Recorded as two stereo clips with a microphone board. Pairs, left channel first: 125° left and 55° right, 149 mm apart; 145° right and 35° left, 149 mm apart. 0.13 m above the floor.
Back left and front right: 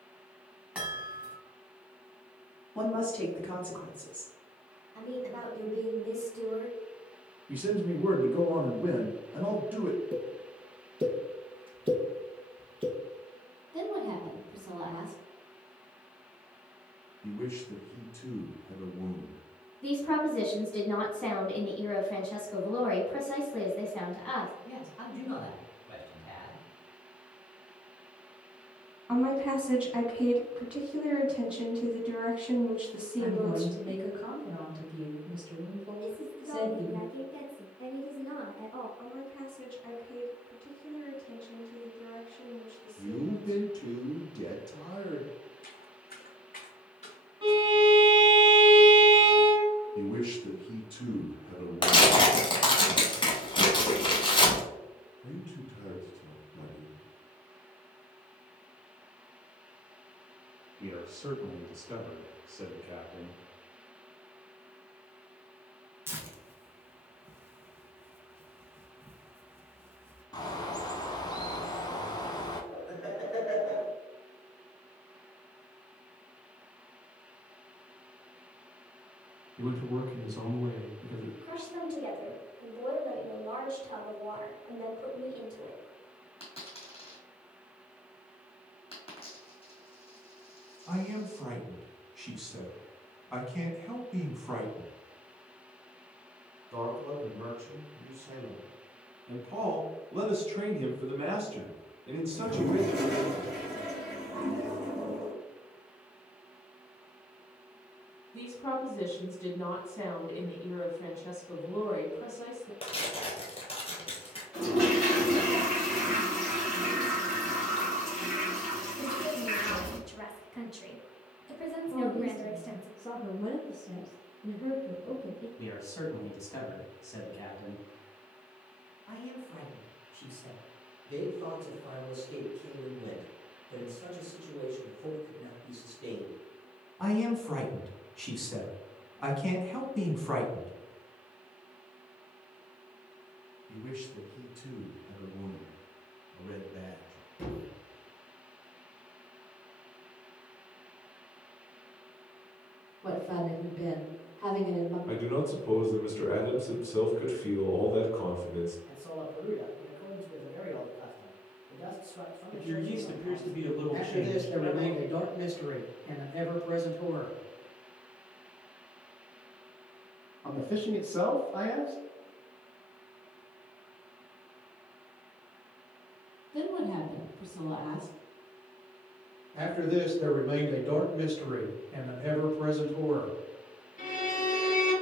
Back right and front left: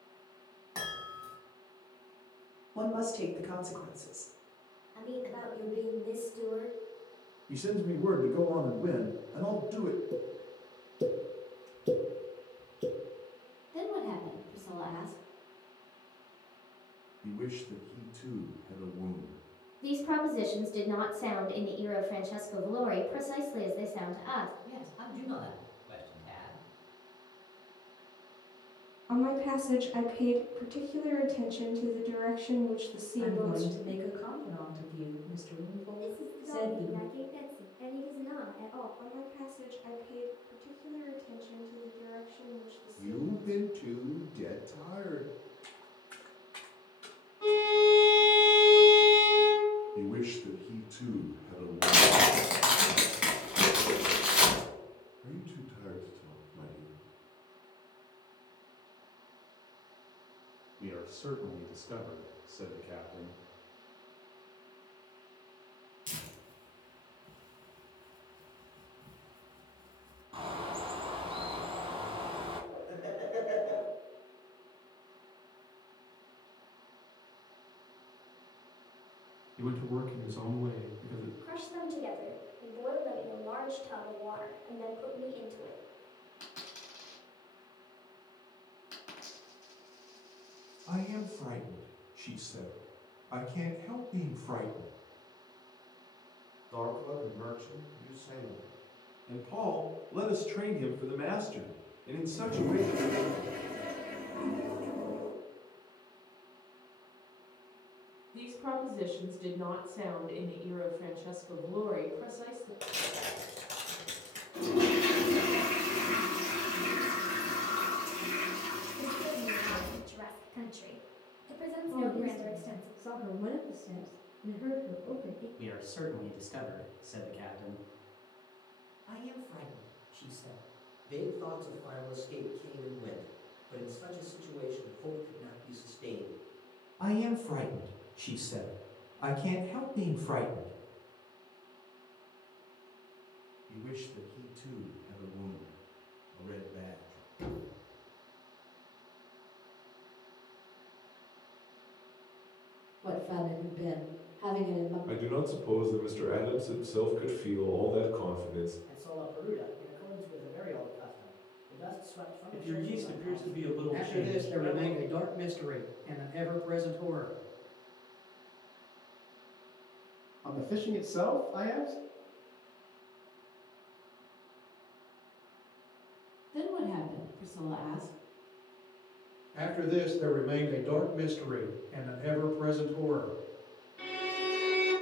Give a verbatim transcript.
One must take the consequences. I mean, about you being Miss Stewart? He sends me word to go on and win, and I'll do it. Then what happened? Priscilla asked. He wished that he too had a wound. These propositions did not sound in the ear of Francesco Valori precisely as they sound to us. Yes, how did you know that? Questioned Tad. On my passage, I paid particular attention to the direction which the sea I'm goes. I'm going to make a confidant of you, Mister Wingfold. This is said he. And it is not at all. On my passage, I paid particular attention to the direction which the sea You've goes. been too dead tired. He wished that he too had a wound. Are you too tired to talk, Maggie? We are certainly discovered, said the captain. He went to work in his own way because it... Crush them together and boil them in a large tub of water and then put me into it. I am frightened, she said. I can't help being frightened. Darkla and Merchant, you sailor. And Paul, let us train him for the master, and in such a way that... These propositions did not sound in the ear of Francesco Valori precisely. Picturesque country. It presents no rather extensive. Saw her one of the steps and heard her open it. We are certainly discovered, said the captain. I am frightened, she said. Vague thoughts of final escape came and went, but in such a situation hope could not be sustained. I am frightened, she said. I can't help being frightened. He wished that he too had a wound, a red badge. What fun it would have been, having it in my... I do not suppose that Mister Adams himself could feel all that confidence. At Sola Peruta, in accordance with the burial custom, the dust swept from the... Your yeast appears to be a little... After this, there remained a dark mystery and an ever-present horror. On the fishing itself, I asked? Then what happened? Priscilla asked. After this, there remained a dark mystery and an ever-present horror.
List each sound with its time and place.
0.8 s a chime: 20° left, 1.3 m
2.8 s a woman speaking: 175° right, 1.7 m
5.0 s a woman speaking: 85° right, 1.4 m
7.5 s a man speaking: straight ahead, 1.2 m
10.1 s a pop: straight ahead, 0.8 m
13.7 s a woman speaking: 90° right, 1.2 m
17.2 s a man speaking: 165° left, 1.1 m
19.8 s a woman speaking: 165° right, 1.3 m
24.6 s a man speaking: 170° right, 1.8 m
29.1 s a woman speaking: 20° left, 1.2 m
33.2 s a woman speaking: 90° right, 1.4 m
36.0 s a woman speaking: 170° left, 1.4 m
39.0 s a woman speaking: 155° right, 1.9 m
43.0 s a man speaking: 150° left, 1.1 m
45.6 s footsteps: 105° left, 0.7 m; by 47.8 s straight behind, 1.6 m
47.4 s a violin: 95° right, 0.9 m
50.0 s a man speaking: 155° left, 1.5 m
51.8 s tearing paper: 110° left, 0.8 m
55.2 s a man speaking: 135° left, 1.7 m
60.8 s a man speaking: 5° right, 1.4 m
66.1 s tearing paper: 20° left, 0.6 m
70.3 s a bird: 75° left, 0.5 m
72.7 s laughter: 30° left, 1.6 m
79.6 s a man speaking: 25° right, 1.2 m
81.4 s a woman speaking: 20° right, 1.9 m
86.4 s a dropped coin: 175° left, 1.9 m
90.9 s a man speaking: 35° left, 1.1 m
96.7 s a man speaking: 85° right, 1.3 m
99.3 s a man speaking: 35° right, 1.3 m
102.3 s a toilet flushing: 35° left, 1.5 m
108.3 s a woman speaking: 90° left, 1.1 m
112.8 s tearing paper: 75° left, 0.9 m
114.5 s a toilet flushing: 145° right, 2.0 m
119.0 s a woman speaking: 30° left, 1.1 m
121.9 s a woman speaking: 170° left, 1.5 m
125.6 s a man speaking: 145° left, 1.1 m
129.1 s a man speaking: 170° right, 1.7 m
131.1 s a man speaking: 40° right, 2.0 m
137.0 s a man speaking: 150° right, 1.1 m
143.7 s a man speaking: 35° left, 1.9 m
147.4 s a thud: 155° right, 1.4 m
153.0 s a woman speaking: 30° left, 1.8 m
155.1 s a man speaking: 75° left, 1.2 m
158.9 s a man speaking: 125° right, 1.9 m
162.5 s a man speaking: 140° left, 1.7 m
163.9 s a man speaking: 95° left, 1.1 m
170.4 s a man speaking: 175° right, 1.3 m
176.5 s a woman speaking: 160° left, 1.3 m
179.5 s a man speaking: 60° right, 1.4 m
184.0 s a violin: 135° left, 1.5 m